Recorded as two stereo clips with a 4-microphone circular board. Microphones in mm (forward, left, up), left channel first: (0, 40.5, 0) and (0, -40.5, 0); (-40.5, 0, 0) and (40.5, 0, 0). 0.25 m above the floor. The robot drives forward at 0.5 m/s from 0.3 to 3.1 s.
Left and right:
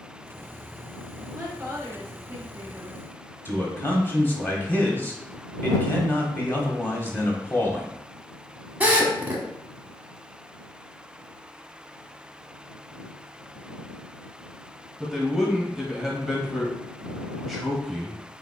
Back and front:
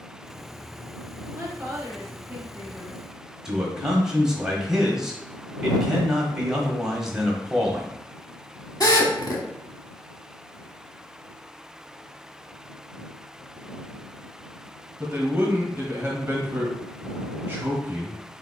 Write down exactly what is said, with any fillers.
My father is a pig breeder. To a conscience like his, it cannot be otherwise than appalling. But they wouldn't if it hadn't been for choking.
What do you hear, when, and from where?
1.3 s a woman speaking: 35° right, 1.1 m; by 3.0 s 140° right, 1.0 m
3.5 s a man speaking: 70° left, 1.0 m
8.8 s a drill: 155° right, 0.9 m
15.0 s a man speaking: straight ahead, 1.2 m